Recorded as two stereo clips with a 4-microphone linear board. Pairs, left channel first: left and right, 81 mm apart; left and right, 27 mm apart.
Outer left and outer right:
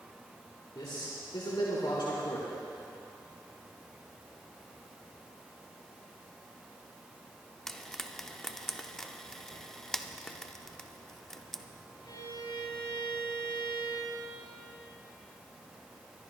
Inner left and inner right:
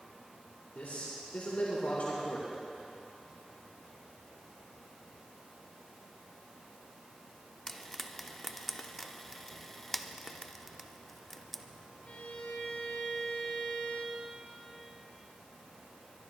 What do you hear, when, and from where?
0.8 s a man speaking: 75° left (ahead or behind), 4.5 m
7.7 s frying: 5° left (ahead or behind), 0.5 m
12.0 s a violin: 80° left, 4.5 m